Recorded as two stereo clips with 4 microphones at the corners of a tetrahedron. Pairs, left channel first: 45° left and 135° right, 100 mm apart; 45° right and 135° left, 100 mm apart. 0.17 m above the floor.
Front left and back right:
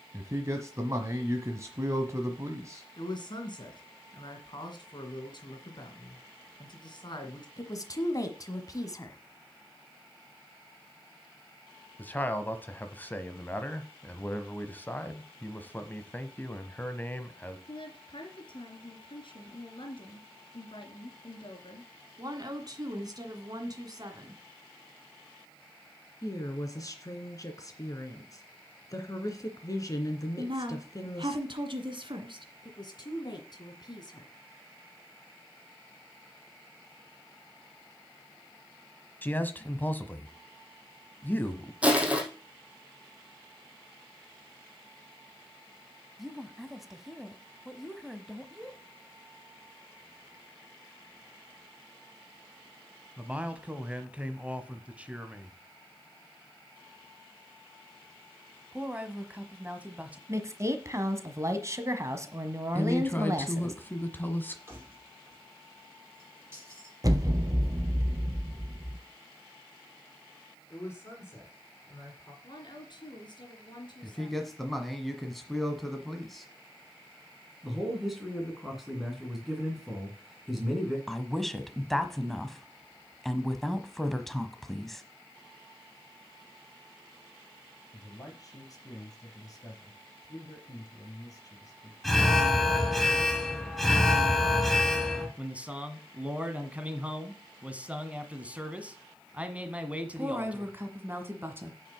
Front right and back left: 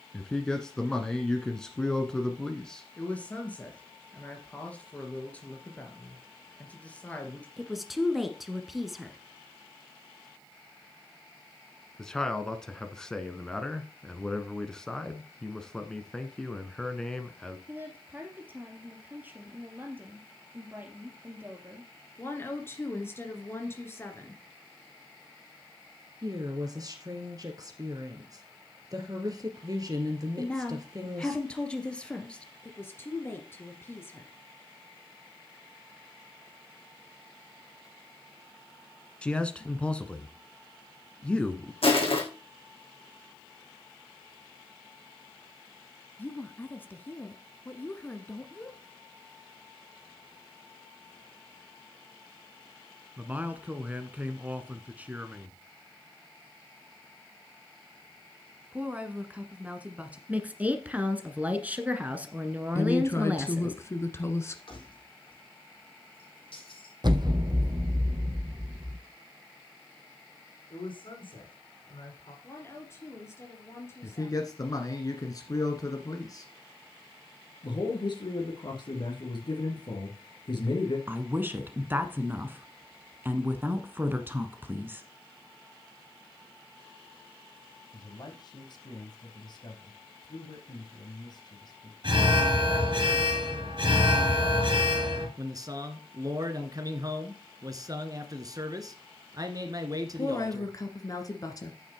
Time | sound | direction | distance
0.1 | a man speaking | 120° right | 1.2 m
3.0 | a man speaking | 25° left | 2.5 m
7.6 | a woman speaking | 45° left | 1.2 m
12.0 | a man speaking | 25° left | 1.0 m
17.7 | a woman speaking | 65° left | 2.5 m
22.2 | a woman speaking | 100° right | 2 m
26.2 | a woman speaking | 95° left | 2.5 m
30.4 | a woman speaking | 120° right | 1.9 m
32.6 | a woman speaking | 15° left | 2 m
39.2 | a man speaking | 10° left | 1.1 m
41.8 | crushing | 55° right | 3.5 m
46.2 | a woman speaking | 50° right | 1.0 m
53.2 | a man speaking | 175° left | 1.1 m
58.7 | a woman speaking | straight behind | 1.4 m
60.3 | a woman speaking | 165° right | 1.4 m
62.8 | a woman speaking | 10° right | 1.4 m
64.7 | keys jangling | 70° right | 4.5 m
67.0 | an explosion | 175° left | 0.8 m
70.7 | a man speaking | 15° right | 6 m
72.4 | a woman speaking | 15° left | 3.5 m
74.0 | a man speaking | 40° right | 1.4 m
77.6 | a man speaking | 45° right | 2.5 m
81.1 | a woman speaking | 130° left | 1.1 m
87.9 | a man speaking | 5° right | 5 m
92.0 | an alarm | 135° left | 2.5 m
95.4 | a man speaking | 155° left | 1.5 m
100.2 | a woman speaking | 75° right | 1.9 m